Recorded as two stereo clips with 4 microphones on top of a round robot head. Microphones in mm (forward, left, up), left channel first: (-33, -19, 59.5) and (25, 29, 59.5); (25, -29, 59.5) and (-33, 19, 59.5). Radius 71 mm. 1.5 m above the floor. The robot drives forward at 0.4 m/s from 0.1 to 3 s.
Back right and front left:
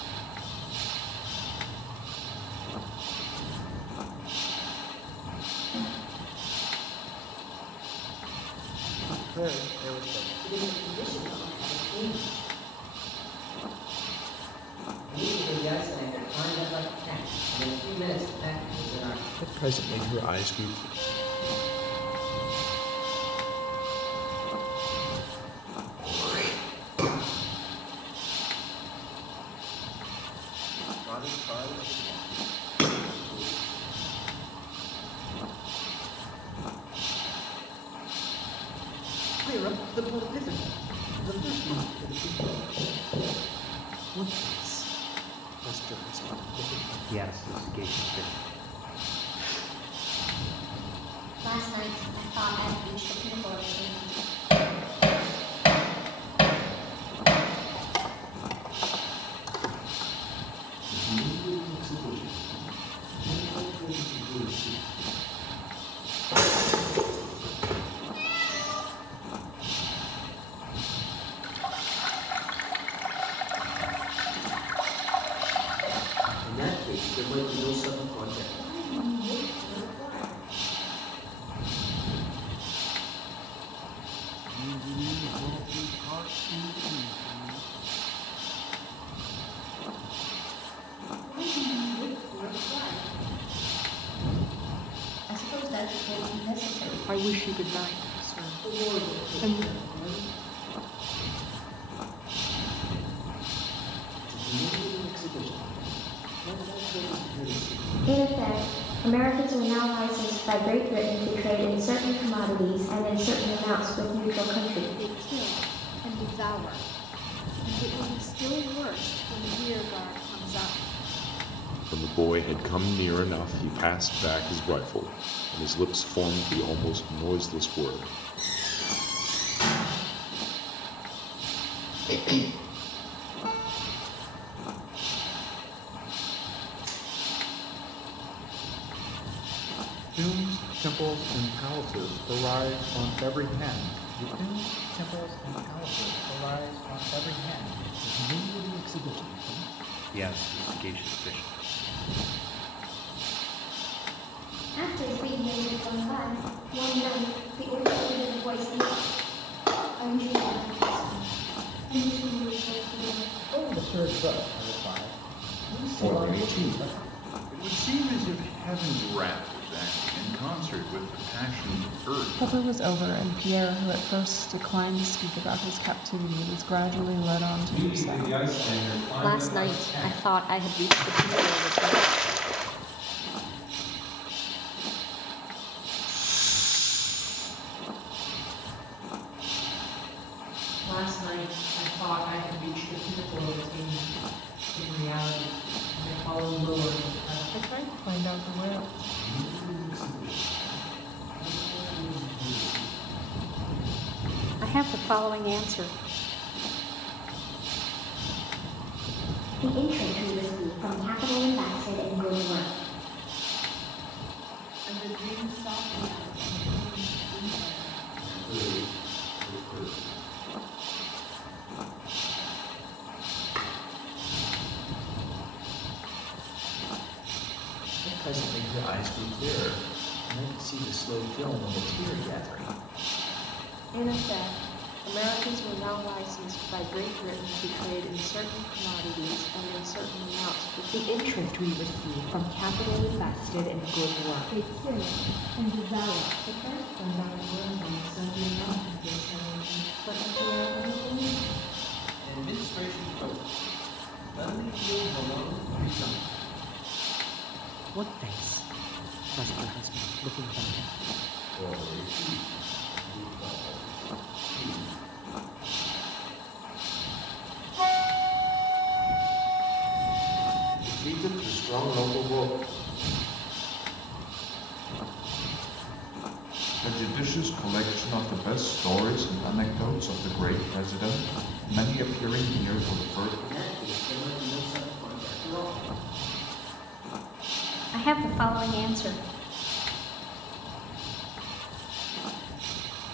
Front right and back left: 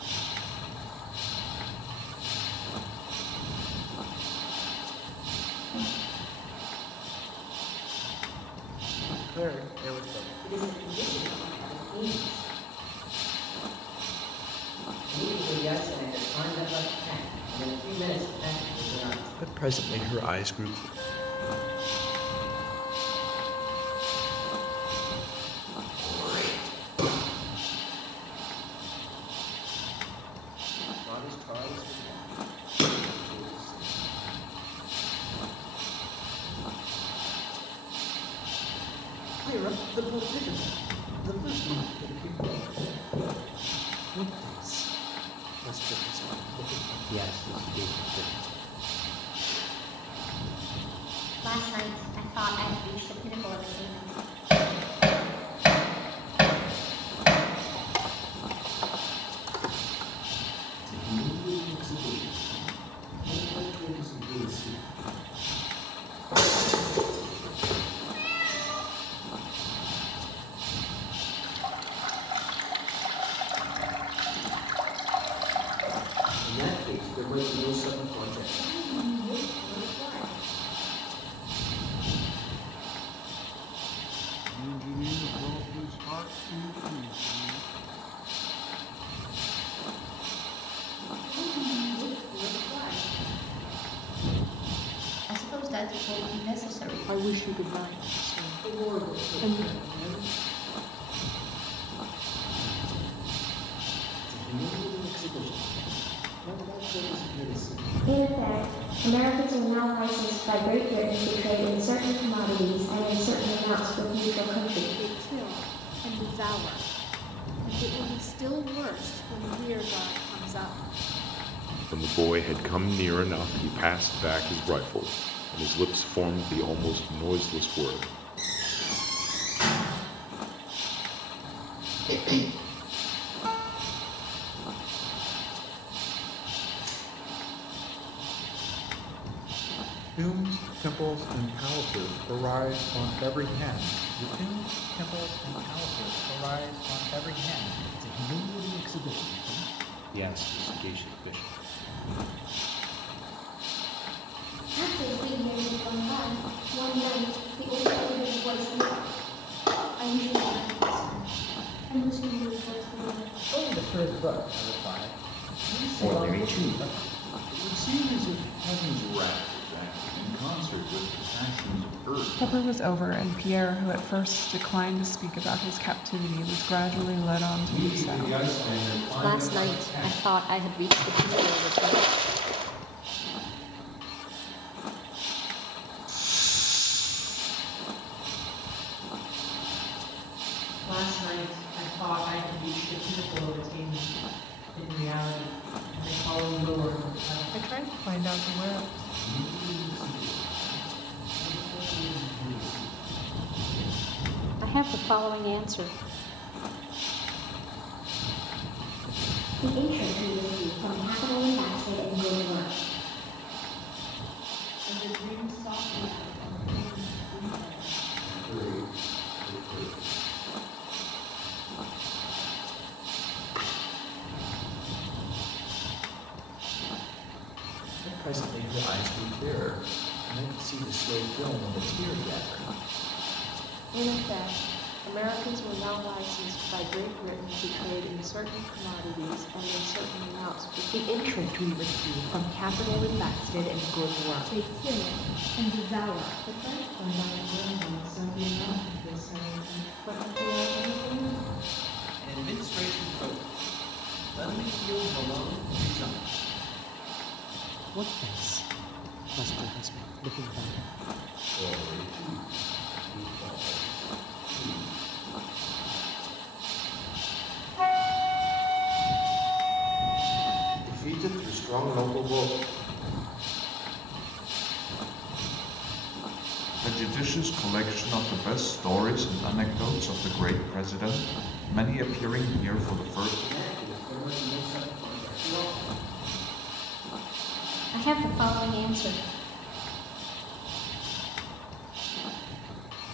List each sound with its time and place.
5.7 s a snare drum: 140° left, 4.5 m
9.1 s a man speaking: 80° left, 0.8 m
10.4 s a man speaking: 165° right, 7.5 m
15.1 s a man speaking: 155° right, 7.5 m
19.4 s a man speaking: 130° right, 0.5 m
21.0 s a flute: 85° right, 0.6 m
26.0 s throat clearing: 110° left, 2.5 m
31.0 s a man speaking: 150° left, 1.6 m
32.8 s breaking glass: 150° left, 4 m
39.5 s a man speaking: 170° right, 2 m
42.4 s knocking: 135° right, 2.5 m
44.1 s a man speaking: 95° left, 1.4 m
47.1 s a man speaking: 110° left, 0.7 m
49.4 s tearing paper: 150° left, 5 m
51.4 s a woman speaking: 75° left, 3.5 m
54.5 s hammering: 145° right, 2 m
57.8 s keys jangling: 170° right, 0.6 m
60.8 s a man speaking: 130° right, 5 m
66.3 s breaking glass: 95° left, 0.8 m
68.1 s a cat meowing: 155° right, 1.2 m
71.4 s a running tap: 160° left, 0.7 m
76.4 s a man speaking: 175° right, 4 m
78.5 s a woman speaking: 140° right, 3.5 m
84.5 s a man speaking: 45° left, 0.9 m
91.3 s a woman speaking: straight behind, 3.5 m
95.3 s a woman speaking: 130° right, 2.5 m
97.1 s a woman speaking: 110° left, 0.8 m
98.6 s a woman speaking: 160° right, 1.6 m
104.2 s a man speaking: 160° right, 2.5 m
108.1 s a woman speaking: 140° left, 2.5 m
115.0 s a woman speaking: 170° right, 1.2 m
121.9 s a man speaking: 150° right, 0.6 m
128.4 s a door slam: 150° right, 3.5 m
132.1 s a cough: 175° right, 0.6 m
133.4 s a guitar: 135° right, 1.7 m
136.8 s crushing: 100° left, 3.5 m
140.2 s a man speaking: 85° left, 1.0 m
144.4 s a man speaking: 130° right, 1.6 m
147.9 s a man speaking: 115° right, 1.0 m
150.1 s a man speaking: 150° left, 0.9 m
154.8 s a woman speaking: 170° left, 5 m
157.8 s a clap: 105° left, 3 m
160.0 s a woman speaking: 135° right, 5.5 m
163.4 s a man speaking: 70° left, 1.1 m
166.0 s a man speaking: 115° right, 2.5 m
167.5 s a man speaking: 115° left, 1.7 m
172.4 s a woman speaking: 30° left, 0.5 m
177.7 s a man speaking: 175° right, 8 m
179.2 s a woman speaking: straight behind, 0.5 m
180.9 s a splash: 125° left, 0.5 m
186.1 s a hiss: 100° left, 2.5 m
190.9 s a woman speaking: 155° right, 7.5 m
197.5 s a woman speaking: 125° right, 1.1 m
198.9 s a man speaking: 170° left, 7.5 m
204.6 s a woman speaking: 100° left, 0.5 m
209.6 s a woman speaking: 125° left, 2.5 m
214.9 s a woman speaking: 150° left, 5 m
218.2 s a man speaking: 170° right, 7.5 m
223.6 s chopping: 115° left, 4 m
228.0 s a man speaking: 170° right, 2.5 m
233.9 s a woman speaking: straight behind, 1.3 m
240.9 s a woman speaking: 150° right, 1.4 m
244.5 s a woman speaking: 50° left, 1.6 m
246.5 s a woman speaking: 170° right, 2 m
250.4 s a guitar: 140° right, 3 m
252.2 s a man speaking: 135° right, 2.5 m
257.9 s a man speaking: 110° left, 0.5 m
261.6 s a man speaking: 155° right, 3 m
267.8 s a flute: 60° left, 0.7 m
270.9 s a man speaking: 160° right, 2.5 m
276.8 s a man speaking: 125° right, 1.8 m
283.4 s a man speaking: 120° left, 3.5 m
287.9 s a woman speaking: 145° left, 1.9 m